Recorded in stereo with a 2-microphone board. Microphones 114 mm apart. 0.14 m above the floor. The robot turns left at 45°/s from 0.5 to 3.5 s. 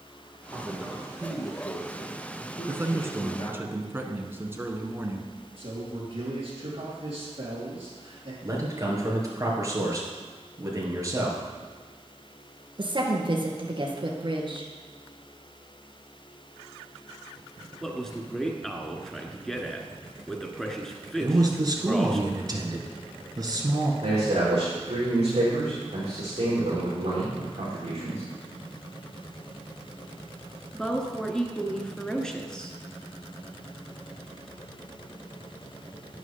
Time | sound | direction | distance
0.5 | a man speaking | 145° right | 3 m
2.7 | a man speaking | 25° right (ahead or behind) | 1.2 m
5.6 | a man speaking | 55° right (ahead or behind) | 5 m
8.4 | a man speaking | 30° right (ahead or behind) | 3 m
12.8 | a woman speaking | 45° right (ahead or behind) | 2 m
17.8 | a man speaking | 5° left (ahead or behind) | 1.4 m
21.2 | a man speaking | 35° right (ahead or behind) | 2.0 m
24.0 | a man speaking | 65° right (ahead or behind) | 5 m
30.7 | a woman speaking | 5° left (ahead or behind) | 1.4 m